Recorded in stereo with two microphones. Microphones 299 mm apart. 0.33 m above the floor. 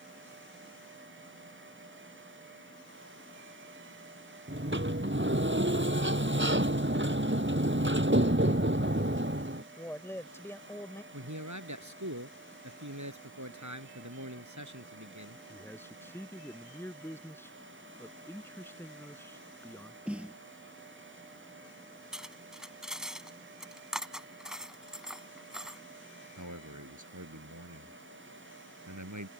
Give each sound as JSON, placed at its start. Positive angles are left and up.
{"t": 4.5, "sound": "a sliding door", "side_deg": -40}
{"t": 9.8, "sound": "a woman speaking", "side_deg": 10}
{"t": 11.1, "sound": "a man speaking", "side_deg": -75}
{"t": 15.5, "sound": "a man speaking", "side_deg": 10}
{"t": 20.1, "sound": "a snare drum", "side_deg": -5}
{"t": 22.1, "sound": "cutlery clinking", "side_deg": 0}
{"t": 26.4, "sound": "a man speaking", "side_deg": -80}